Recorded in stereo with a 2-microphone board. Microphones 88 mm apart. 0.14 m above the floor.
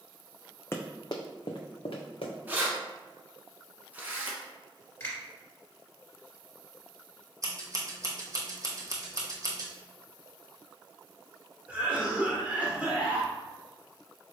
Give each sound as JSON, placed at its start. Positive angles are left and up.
{"t": 0.7, "sound": "running footsteps", "side_deg": 25, "distance_m": 0.6}
{"t": 2.5, "sound": "keys jangling", "side_deg": -20, "distance_m": 0.9}
{"t": 5.0, "sound": "a finger snap", "side_deg": 25, "distance_m": 2.0}
{"t": 7.4, "sound": "scissors", "side_deg": -40, "distance_m": 1.2}
{"t": 11.7, "sound": "a cough", "side_deg": -15, "distance_m": 1.8}